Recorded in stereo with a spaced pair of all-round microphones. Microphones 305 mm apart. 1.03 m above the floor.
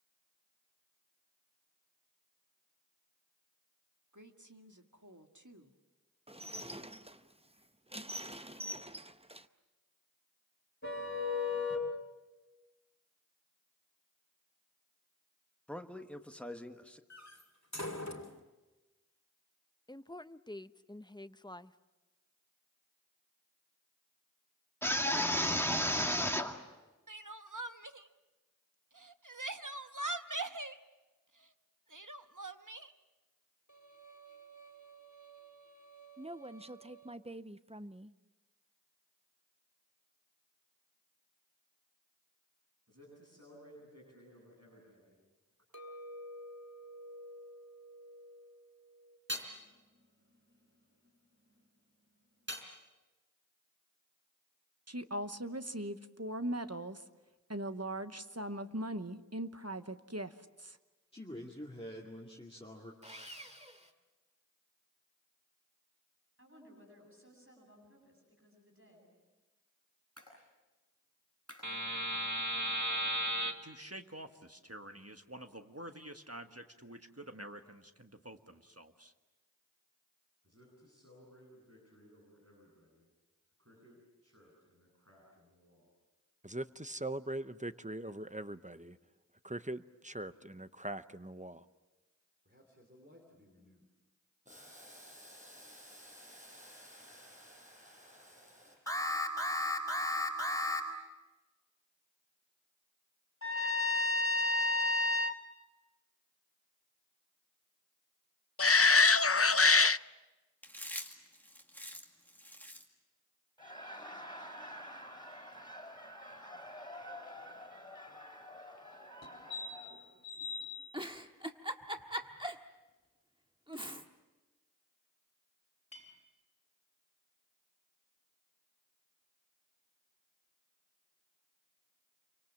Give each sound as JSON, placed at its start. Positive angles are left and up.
{"t": 4.1, "sound": "a woman speaking", "side_deg": -75, "distance_m": 1.8}
{"t": 6.3, "sound": "dishes clattering", "side_deg": -20, "distance_m": 0.7}
{"t": 10.8, "sound": "a car horn", "side_deg": 40, "distance_m": 3.0}
{"t": 15.7, "sound": "a man speaking", "side_deg": 5, "distance_m": 1.4}
{"t": 17.1, "sound": "a door slam", "side_deg": 60, "distance_m": 2.0}
{"t": 19.9, "sound": "a woman speaking", "side_deg": 15, "distance_m": 0.6}
{"t": 24.8, "sound": "a scream", "side_deg": 10, "distance_m": 2.0}
{"t": 27.1, "sound": "crying", "side_deg": -80, "distance_m": 0.8}
{"t": 33.7, "sound": "a violin", "side_deg": 70, "distance_m": 2.5}
{"t": 36.2, "sound": "a woman speaking", "side_deg": -20, "distance_m": 0.6}
{"t": 42.9, "sound": "a man speaking", "side_deg": -55, "distance_m": 10.0}
{"t": 45.7, "sound": "a clink", "side_deg": -85, "distance_m": 2.5}
{"t": 49.3, "sound": "hammering", "side_deg": -40, "distance_m": 3.5}
{"t": 54.9, "sound": "a woman speaking", "side_deg": -55, "distance_m": 1.0}
{"t": 61.1, "sound": "a man speaking", "side_deg": 20, "distance_m": 2.5}
{"t": 63.0, "sound": "sawing", "side_deg": -20, "distance_m": 1.5}
{"t": 66.4, "sound": "a woman speaking", "side_deg": -45, "distance_m": 8.5}
{"t": 70.2, "sound": "a clap", "side_deg": -50, "distance_m": 10.0}
{"t": 71.6, "sound": "a buzzer", "side_deg": -70, "distance_m": 1.8}
{"t": 73.6, "sound": "a man speaking", "side_deg": -50, "distance_m": 1.5}
{"t": 80.4, "sound": "a man speaking", "side_deg": -50, "distance_m": 9.0}
{"t": 86.4, "sound": "a man speaking", "side_deg": -25, "distance_m": 0.8}
{"t": 92.5, "sound": "a man speaking", "side_deg": -35, "distance_m": 4.0}
{"t": 94.5, "sound": "boiling", "side_deg": -25, "distance_m": 6.5}
{"t": 98.9, "sound": "an alarm", "side_deg": 10, "distance_m": 6.0}
{"t": 103.4, "sound": "a trumpet", "side_deg": 45, "distance_m": 1.4}
{"t": 108.6, "sound": "a shout", "side_deg": 50, "distance_m": 0.5}
{"t": 110.6, "sound": "chewing", "side_deg": 5, "distance_m": 2.0}
{"t": 113.6, "sound": "laughter", "side_deg": 15, "distance_m": 6.0}
{"t": 119.2, "sound": "a fire alarm", "side_deg": -55, "distance_m": 4.5}
{"t": 120.9, "sound": "a giggle", "side_deg": -15, "distance_m": 1.3}
{"t": 125.9, "sound": "a clink", "side_deg": 20, "distance_m": 4.0}